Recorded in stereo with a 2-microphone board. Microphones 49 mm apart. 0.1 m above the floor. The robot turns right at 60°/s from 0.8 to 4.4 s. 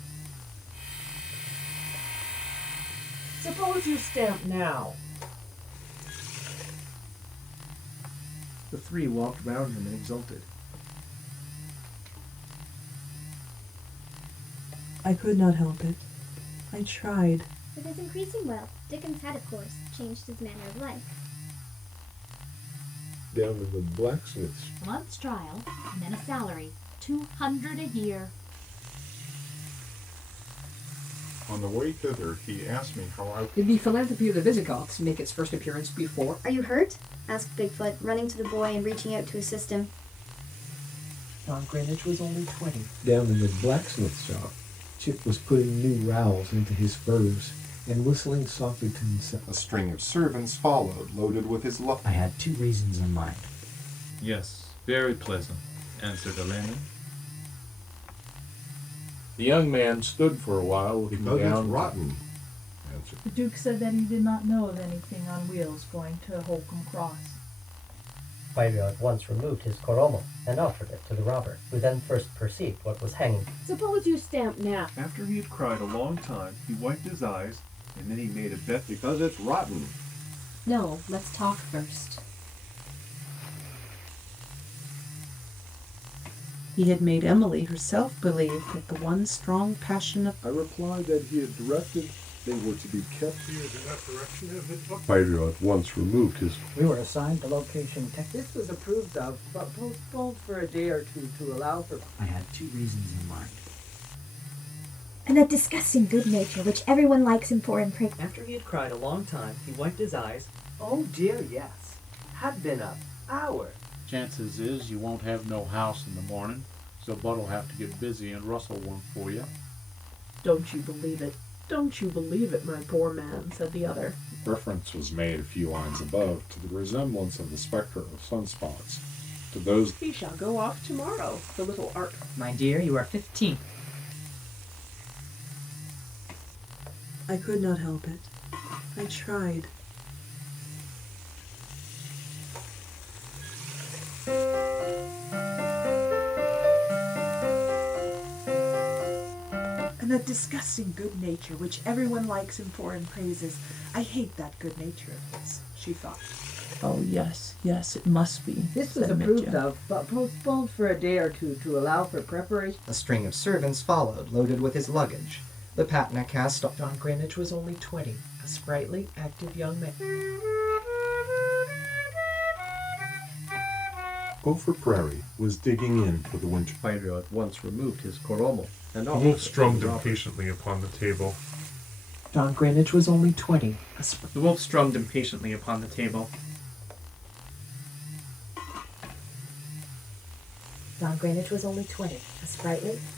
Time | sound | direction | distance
3.4 | a woman speaking | 150° right | 1.9 m
8.7 | a man speaking | 15° left (ahead or behind) | 1.1 m
15.0 | a woman speaking | 35° right (ahead or behind) | 2.5 m
17.8 | a woman speaking | 15° left (ahead or behind) | 1.7 m
23.3 | a man speaking | 50° right (ahead or behind) | 2.0 m
24.8 | a woman speaking | 15° left (ahead or behind) | 1.4 m
31.5 | a man speaking | 15° left (ahead or behind) | 1.9 m
33.6 | a man speaking | 30° left (ahead or behind) | 1.3 m
36.4 | a woman speaking | 15° left (ahead or behind) | 1.4 m
41.5 | a woman speaking | 40° right (ahead or behind) | 2.5 m
43.0 | a man speaking | 45° left (ahead or behind) | 2.5 m
49.5 | a man speaking | 50° right (ahead or behind) | 2.0 m
52.0 | a man speaking | 50° left (ahead or behind) | 2.5 m
54.2 | a man speaking | 10° left (ahead or behind) | 1.2 m
59.4 | a man speaking | 50° left (ahead or behind) | 2 m
61.1 | a man speaking | 45° left (ahead or behind) | 2.5 m
63.2 | a woman speaking | 30° left (ahead or behind) | 1.6 m
68.6 | a man speaking | 30° right (ahead or behind) | 2.5 m
73.7 | a woman speaking | 30° right (ahead or behind) | 1.9 m
75.0 | a man speaking | 30° right (ahead or behind) | 1.5 m
78.9 | a man speaking | 30° right (ahead or behind) | 1.8 m
80.7 | a woman speaking | 45° left (ahead or behind) | 2.5 m
86.8 | a woman speaking | centre (ahead or behind) | 1.2 m
90.4 | a man speaking | 45° right (ahead or behind) | 1.9 m
93.5 | a man speaking | centre (ahead or behind) | 1.6 m
95.1 | a man speaking | 20° left (ahead or behind) | 1.1 m
96.8 | a man speaking | 60° right (ahead or behind) | 2 m
98.3 | a man speaking | 10° left (ahead or behind) | 1.9 m
102.2 | a man speaking | 50° left (ahead or behind) | 2.5 m
105.3 | a woman speaking | 30° left (ahead or behind) | 1.8 m
108.2 | a man speaking | 50° left (ahead or behind) | 1.9 m
110.8 | a man speaking | 25° right (ahead or behind) | 1.7 m
114.1 | a man speaking | 20° right (ahead or behind) | 1.2 m
120.4 | a woman speaking | centre (ahead or behind) | 1.4 m
124.5 | a man speaking | 35° left (ahead or behind) | 1.9 m
130.0 | a woman speaking | 20° left (ahead or behind) | 1.5 m
132.4 | a man speaking | 25° left (ahead or behind) | 1.5 m
137.3 | a woman speaking | 5° left (ahead or behind) | 1.1 m
144.3 | a piano | 35° right (ahead or behind) | 1.8 m
150.0 | a woman speaking | 20° right (ahead or behind) | 1.1 m
156.8 | a woman speaking | 15° left (ahead or behind) | 1.1 m
158.8 | a man speaking | 25° left (ahead or behind) | 1.5 m
162.9 | a man speaking | 5° right (ahead or behind) | 1.3 m
166.8 | a woman speaking | 15° right (ahead or behind) | 1.4 m
170.0 | a flute | 30° right (ahead or behind) | 0.5 m
174.4 | a man speaking | 40° left (ahead or behind) | 2 m
176.8 | a man speaking | 10° right (ahead or behind) | 1.1 m
179.1 | a man speaking | centre (ahead or behind) | 1.2 m
182.3 | a woman speaking | 55° left (ahead or behind) | 2.5 m
184.3 | a man speaking | 20° left (ahead or behind) | 1.3 m
191.0 | a woman speaking | 50° left (ahead or behind) | 1.9 m